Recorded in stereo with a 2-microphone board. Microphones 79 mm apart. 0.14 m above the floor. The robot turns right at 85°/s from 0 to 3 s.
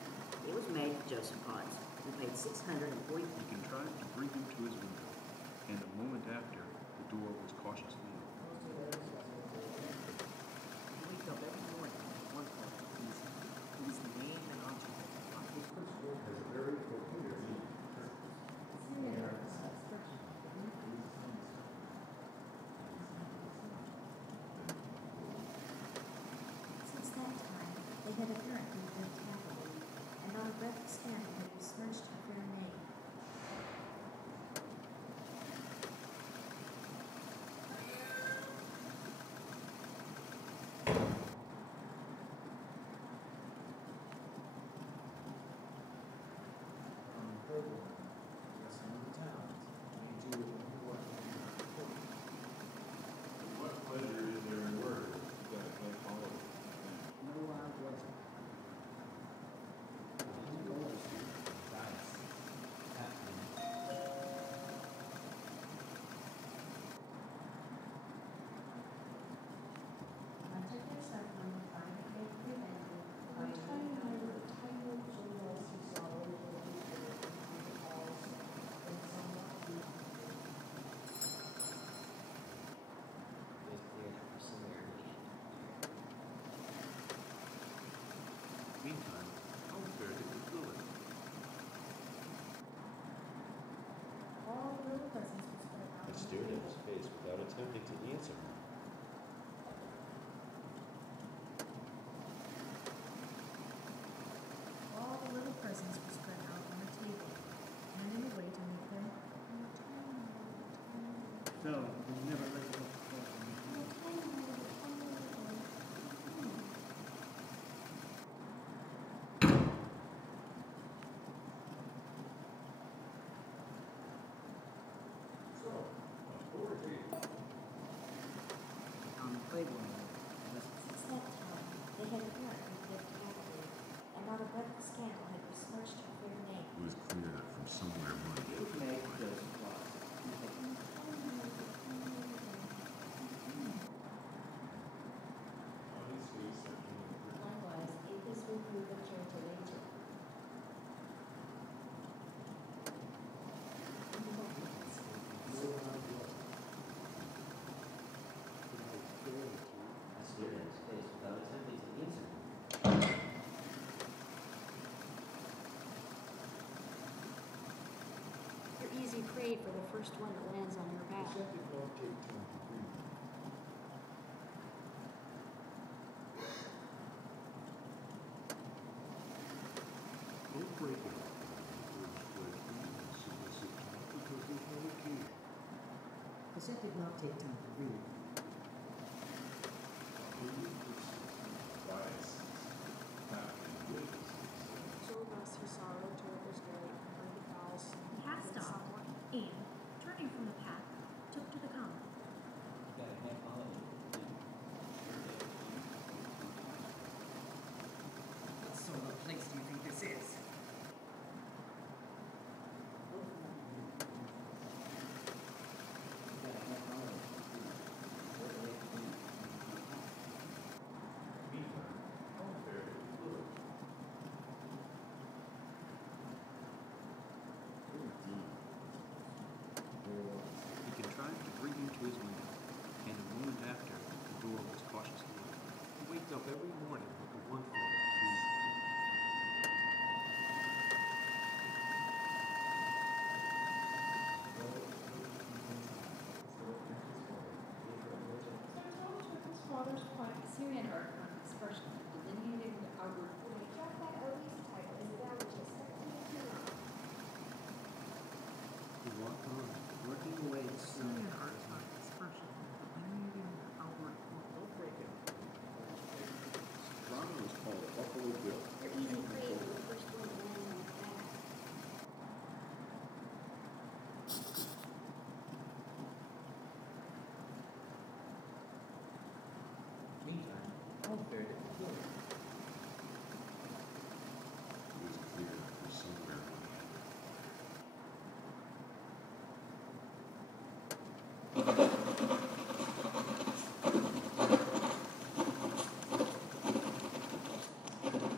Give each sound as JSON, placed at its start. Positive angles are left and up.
{"t": 0.4, "sound": "a man speaking", "azimuth_deg": 105, "distance_m": 1.5}
{"t": 3.4, "sound": "a man speaking", "side_deg": 15, "distance_m": 1.1}
{"t": 8.4, "sound": "a man speaking", "side_deg": 30, "distance_m": 6.0}
{"t": 11.0, "sound": "a man speaking", "side_deg": 35, "distance_m": 1.2}
{"t": 15.5, "sound": "a man speaking", "side_deg": 35, "distance_m": 6.0}
{"t": 17.1, "sound": "a man speaking", "side_deg": 40, "distance_m": 5.0}
{"t": 18.7, "sound": "a woman speaking", "side_deg": 60, "distance_m": 2.0}
{"t": 20.8, "sound": "a man speaking", "side_deg": 35, "distance_m": 2.0}
{"t": 26.8, "sound": "a woman speaking", "side_deg": 40, "distance_m": 2.5}
{"t": 33.2, "sound": "a whoosh", "side_deg": -5, "distance_m": 8.5}
{"t": 37.7, "sound": "a cat meowing", "side_deg": 75, "distance_m": 3.0}
{"t": 40.9, "sound": "a door slam", "side_deg": -30, "distance_m": 2.5}
{"t": 46.9, "sound": "a man speaking", "side_deg": 55, "distance_m": 3.5}
{"t": 53.4, "sound": "a man speaking", "side_deg": -30, "distance_m": 8.5}
{"t": 55.4, "sound": "a man speaking", "side_deg": 15, "distance_m": 3.5}
{"t": 57.2, "sound": "a man speaking", "side_deg": 10, "distance_m": 1.3}
{"t": 60.3, "sound": "a man speaking", "side_deg": -35, "distance_m": 3.0}
{"t": 63.6, "sound": "a doorbell", "side_deg": -25, "distance_m": 9.0}
{"t": 70.5, "sound": "a woman speaking", "side_deg": -30, "distance_m": 7.0}
{"t": 73.3, "sound": "a woman speaking", "side_deg": -20, "distance_m": 6.0}
{"t": 75.1, "sound": "a woman speaking", "side_deg": -30, "distance_m": 9.0}
{"t": 81.1, "sound": "a doorbell", "side_deg": 15, "distance_m": 1.5}
{"t": 83.7, "sound": "a man speaking", "side_deg": -20, "distance_m": 3.5}
{"t": 88.8, "sound": "a man speaking", "side_deg": -10, "distance_m": 1.2}
{"t": 94.5, "sound": "a woman speaking", "side_deg": 20, "distance_m": 5.5}
{"t": 96.1, "sound": "a man speaking", "side_deg": 40, "distance_m": 3.0}
{"t": 99.7, "sound": "a whoosh", "side_deg": -10, "distance_m": 7.5}
{"t": 104.9, "sound": "a woman speaking", "side_deg": -40, "distance_m": 1.3}
{"t": 109.5, "sound": "a woman speaking", "side_deg": -40, "distance_m": 2.5}
{"t": 111.4, "sound": "a man speaking", "side_deg": 10, "distance_m": 1.6}
{"t": 113.7, "sound": "a woman speaking", "side_deg": 75, "distance_m": 4.0}
{"t": 119.4, "sound": "a door slam", "side_deg": 15, "distance_m": 2.0}
{"t": 125.5, "sound": "a man speaking", "side_deg": -35, "distance_m": 7.5}
{"t": 127.1, "sound": "a clink", "side_deg": -15, "distance_m": 3.5}
{"t": 129.0, "sound": "a man speaking", "side_deg": 10, "distance_m": 1.1}
{"t": 130.8, "sound": "a woman speaking", "side_deg": 70, "distance_m": 4.0}
{"t": 136.8, "sound": "a man speaking", "side_deg": -35, "distance_m": 1.4}
{"t": 138.4, "sound": "a man speaking", "side_deg": 10, "distance_m": 3.0}
{"t": 140.6, "sound": "a woman speaking", "side_deg": 40, "distance_m": 2.5}
{"t": 145.9, "sound": "a man speaking", "side_deg": 35, "distance_m": 3.5}
{"t": 147.4, "sound": "a woman speaking", "side_deg": 45, "distance_m": 4.5}
{"t": 154.1, "sound": "a man speaking", "side_deg": -10, "distance_m": 4.5}
{"t": 155.4, "sound": "a man speaking", "side_deg": -10, "distance_m": 1.3}
{"t": 160.2, "sound": "a man speaking", "side_deg": -15, "distance_m": 8.5}
{"t": 162.7, "sound": "a door slam", "side_deg": -35, "distance_m": 2.5}
{"t": 168.8, "sound": "a woman speaking", "side_deg": -5, "distance_m": 1.1}
{"t": 171.2, "sound": "a man speaking", "side_deg": -20, "distance_m": 3.5}
{"t": 176.3, "sound": "a gasp", "side_deg": 35, "distance_m": 3.5}
{"t": 180.5, "sound": "a man speaking", "side_deg": 20, "distance_m": 1.3}
{"t": 186.5, "sound": "a man speaking", "side_deg": -40, "distance_m": 3.0}
{"t": 190.2, "sound": "a man speaking", "side_deg": 45, "distance_m": 4.0}
{"t": 195.0, "sound": "a woman speaking", "side_deg": 5, "distance_m": 1.1}
{"t": 198.1, "sound": "a woman speaking", "side_deg": 25, "distance_m": 1.9}
{"t": 202.8, "sound": "a man speaking", "side_deg": 65, "distance_m": 4.0}
{"t": 208.6, "sound": "a man speaking", "side_deg": 15, "distance_m": 2.0}
{"t": 213.1, "sound": "a man speaking", "side_deg": 50, "distance_m": 3.5}
{"t": 216.3, "sound": "a man speaking", "side_deg": 45, "distance_m": 2.0}
{"t": 221.5, "sound": "a man speaking", "side_deg": -20, "distance_m": 9.0}
{"t": 227.9, "sound": "a man speaking", "side_deg": 25, "distance_m": 1.5}
{"t": 230.8, "sound": "a man speaking", "side_deg": -5, "distance_m": 1.1}
{"t": 236.0, "sound": "a man speaking", "side_deg": -10, "distance_m": 1.1}
{"t": 237.7, "sound": "a trumpet", "side_deg": -5, "distance_m": 1.5}
{"t": 244.5, "sound": "a man speaking", "side_deg": -35, "distance_m": 7.5}
{"t": 248.7, "sound": "a woman speaking", "side_deg": 70, "distance_m": 3.5}
{"t": 250.4, "sound": "a woman speaking", "side_deg": -10, "distance_m": 4.0}
{"t": 253.4, "sound": "a woman speaking", "side_deg": 10, "distance_m": 6.0}
{"t": 259.0, "sound": "a man speaking", "side_deg": -5, "distance_m": 1.4}
{"t": 260.8, "sound": "a woman speaking", "side_deg": -35, "distance_m": 1.3}
{"t": 264.5, "sound": "a man speaking", "side_deg": -20, "distance_m": 2.5}
{"t": 267.0, "sound": "a man speaking", "side_deg": -10, "distance_m": 1.9}
{"t": 268.8, "sound": "a woman speaking", "side_deg": -15, "distance_m": 2.5}
{"t": 274.3, "sound": "writing", "side_deg": 55, "distance_m": 0.9}
{"t": 280.2, "sound": "a man speaking", "side_deg": 45, "distance_m": 2.5}
{"t": 285.0, "sound": "a man speaking", "side_deg": 45, "distance_m": 2.5}
{"t": 291.6, "sound": "writing", "side_deg": -15, "distance_m": 1.5}